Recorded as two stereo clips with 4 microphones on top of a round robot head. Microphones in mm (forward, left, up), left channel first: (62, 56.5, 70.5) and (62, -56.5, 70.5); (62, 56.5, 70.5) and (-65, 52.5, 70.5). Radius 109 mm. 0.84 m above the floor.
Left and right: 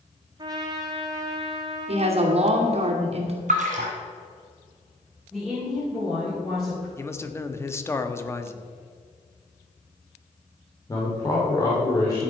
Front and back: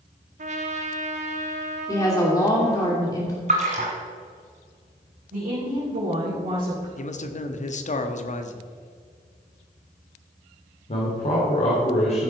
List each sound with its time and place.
0.4 s a trumpet: 150° right, 1.2 m
1.9 s a woman speaking: 65° right, 2.5 m
3.5 s a splash: 130° right, 1.5 m
5.3 s a woman speaking: 175° left, 4.5 m
7.0 s a man speaking: 25° left, 1.3 m
10.9 s a man speaking: 30° left, 2.5 m